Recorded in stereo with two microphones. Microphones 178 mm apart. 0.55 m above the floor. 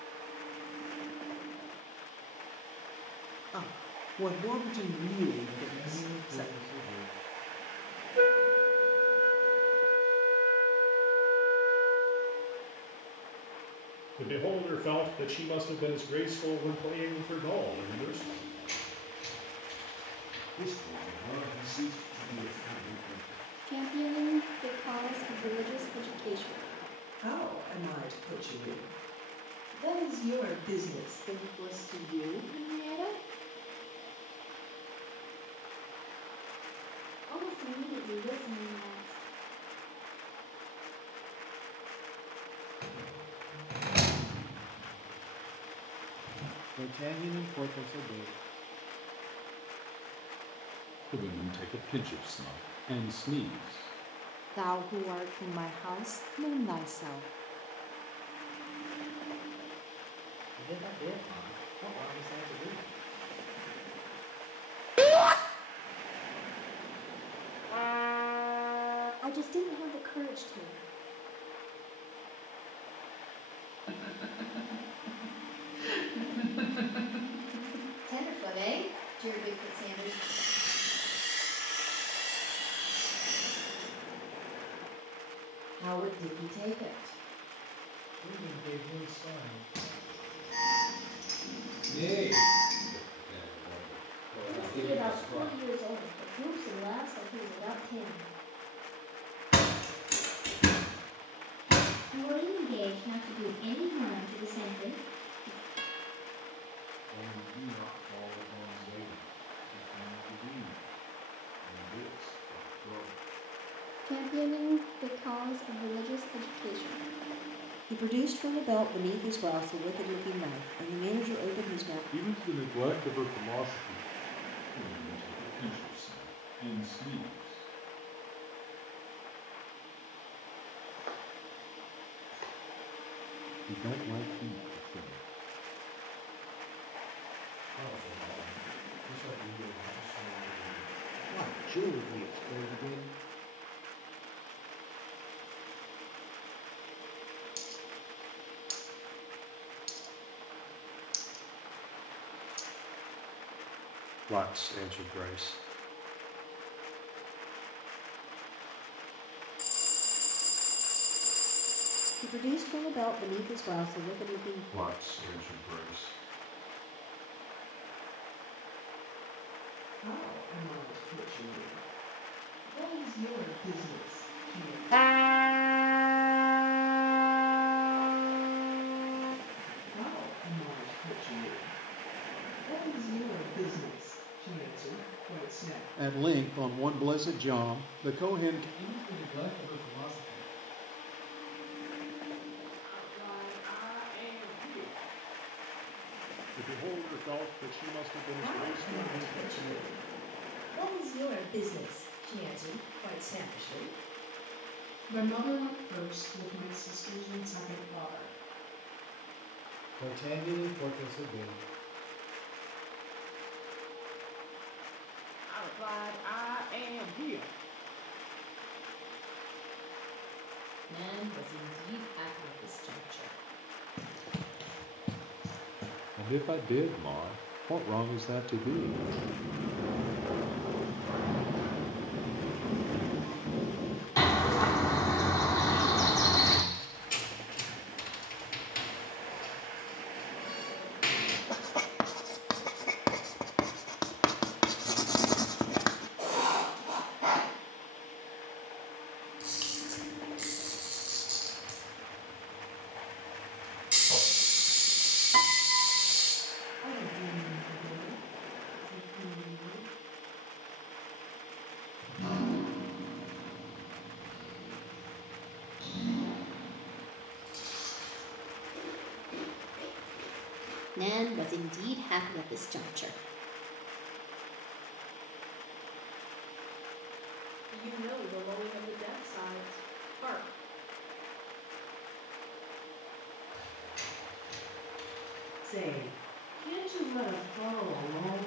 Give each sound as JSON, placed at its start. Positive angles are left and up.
{"t": 3.5, "sound": "a woman speaking", "side_deg": 20, "distance_m": 1.3}
{"t": 5.5, "sound": "a man speaking", "side_deg": -55, "distance_m": 2.5}
{"t": 8.2, "sound": "a flute", "side_deg": -65, "distance_m": 0.6}
{"t": 14.2, "sound": "a man speaking", "side_deg": 50, "distance_m": 1.5}
{"t": 18.2, "sound": "a squeak", "side_deg": 75, "distance_m": 6.5}
{"t": 20.6, "sound": "a man speaking", "side_deg": 70, "distance_m": 5.0}
{"t": 23.7, "sound": "a woman speaking", "side_deg": -35, "distance_m": 1.6}
{"t": 27.2, "sound": "a woman speaking", "side_deg": -75, "distance_m": 3.0}
{"t": 31.3, "sound": "a woman speaking", "side_deg": 15, "distance_m": 1.5}
{"t": 37.3, "sound": "a woman speaking", "side_deg": 50, "distance_m": 2.5}
{"t": 42.8, "sound": "a rattle", "side_deg": -65, "distance_m": 0.7}
{"t": 46.8, "sound": "a man speaking", "side_deg": -10, "distance_m": 0.8}
{"t": 51.1, "sound": "a man speaking", "side_deg": 0, "distance_m": 0.8}
{"t": 54.6, "sound": "a woman speaking", "side_deg": 0, "distance_m": 0.7}
{"t": 60.6, "sound": "a man speaking", "side_deg": -45, "distance_m": 1.8}
{"t": 65.0, "sound": "a shout", "side_deg": -10, "distance_m": 0.7}
{"t": 67.7, "sound": "a trumpet", "side_deg": 35, "distance_m": 0.8}
{"t": 69.2, "sound": "a woman speaking", "side_deg": -20, "distance_m": 1.2}
{"t": 73.9, "sound": "laughter", "side_deg": 20, "distance_m": 3.0}
{"t": 78.1, "sound": "a woman speaking", "side_deg": -30, "distance_m": 3.5}
{"t": 80.0, "sound": "cutlery clinking", "side_deg": -85, "distance_m": 2.5}
{"t": 85.8, "sound": "a woman speaking", "side_deg": -45, "distance_m": 2.5}
{"t": 88.2, "sound": "a man speaking", "side_deg": 40, "distance_m": 2.5}
{"t": 89.8, "sound": "an alarm", "side_deg": 70, "distance_m": 5.5}
{"t": 91.9, "sound": "a man speaking", "side_deg": 65, "distance_m": 5.0}
{"t": 94.5, "sound": "a woman speaking", "side_deg": -30, "distance_m": 3.5}
{"t": 99.5, "sound": "a door slam", "side_deg": 65, "distance_m": 2.5}
{"t": 102.1, "sound": "a woman speaking", "side_deg": -40, "distance_m": 4.0}
{"t": 105.8, "sound": "a guitar", "side_deg": -45, "distance_m": 0.8}
{"t": 107.1, "sound": "a man speaking", "side_deg": 80, "distance_m": 4.0}
{"t": 114.1, "sound": "a woman speaking", "side_deg": -20, "distance_m": 1.0}
{"t": 117.9, "sound": "a woman speaking", "side_deg": -35, "distance_m": 0.9}
{"t": 122.1, "sound": "a man speaking", "side_deg": 5, "distance_m": 1.0}
{"t": 124.8, "sound": "a man speaking", "side_deg": 45, "distance_m": 3.0}
{"t": 131.0, "sound": "footsteps", "side_deg": -65, "distance_m": 2.5}
{"t": 133.7, "sound": "a man speaking", "side_deg": 10, "distance_m": 0.7}
{"t": 137.8, "sound": "a man speaking", "side_deg": -45, "distance_m": 4.5}
{"t": 141.3, "sound": "a man speaking", "side_deg": 50, "distance_m": 1.0}
{"t": 147.6, "sound": "a dropped coin", "side_deg": -55, "distance_m": 0.8}
{"t": 154.3, "sound": "a man speaking", "side_deg": -5, "distance_m": 0.9}
{"t": 159.6, "sound": "a bell", "side_deg": 25, "distance_m": 1.8}
{"t": 162.2, "sound": "a woman speaking", "side_deg": 15, "distance_m": 0.9}
{"t": 164.7, "sound": "a man speaking", "side_deg": -15, "distance_m": 1.7}
{"t": 170.0, "sound": "a woman speaking", "side_deg": 70, "distance_m": 3.0}
{"t": 174.9, "sound": "a trumpet", "side_deg": 50, "distance_m": 1.1}
{"t": 179.9, "sound": "a woman speaking", "side_deg": 70, "distance_m": 5.0}
{"t": 186.0, "sound": "a man speaking", "side_deg": -25, "distance_m": 0.7}
{"t": 188.8, "sound": "a man speaking", "side_deg": 40, "distance_m": 2.5}
{"t": 192.8, "sound": "a woman speaking", "side_deg": 80, "distance_m": 5.5}
{"t": 196.6, "sound": "a man speaking", "side_deg": -30, "distance_m": 0.8}
{"t": 198.4, "sound": "a woman speaking", "side_deg": 50, "distance_m": 3.0}
{"t": 205.1, "sound": "a woman speaking", "side_deg": 70, "distance_m": 4.5}
{"t": 210.0, "sound": "a man speaking", "side_deg": 50, "distance_m": 2.0}
{"t": 215.5, "sound": "a woman speaking", "side_deg": 15, "distance_m": 1.0}
{"t": 220.9, "sound": "a woman speaking", "side_deg": -35, "distance_m": 2.5}
{"t": 224.0, "sound": "running footsteps", "side_deg": 15, "distance_m": 1.1}
{"t": 226.2, "sound": "a man speaking", "side_deg": -35, "distance_m": 0.7}
{"t": 228.6, "sound": "snoring", "side_deg": -25, "distance_m": 3.0}
{"t": 234.2, "sound": "a bird", "side_deg": 20, "distance_m": 1.1}
{"t": 236.7, "sound": "a squeak", "side_deg": 50, "distance_m": 0.9}
{"t": 241.5, "sound": "writing", "side_deg": 20, "distance_m": 0.5}
{"t": 246.2, "sound": "writing", "side_deg": -45, "distance_m": 4.0}
{"t": 249.4, "sound": "a camera shutter", "side_deg": -10, "distance_m": 1.9}
{"t": 255.3, "sound": "a piano", "side_deg": -55, "distance_m": 0.7}
{"t": 256.8, "sound": "a woman speaking", "side_deg": -35, "distance_m": 4.0}
{"t": 262.0, "sound": "dripping", "side_deg": 60, "distance_m": 5.0}
{"t": 267.2, "sound": "chewing", "side_deg": 60, "distance_m": 4.5}
{"t": 271.0, "sound": "a woman speaking", "side_deg": -40, "distance_m": 1.1}
{"t": 277.7, "sound": "a woman speaking", "side_deg": -55, "distance_m": 1.8}
{"t": 283.5, "sound": "a squeak", "side_deg": 70, "distance_m": 1.9}
{"t": 285.6, "sound": "a woman speaking", "side_deg": 65, "distance_m": 5.0}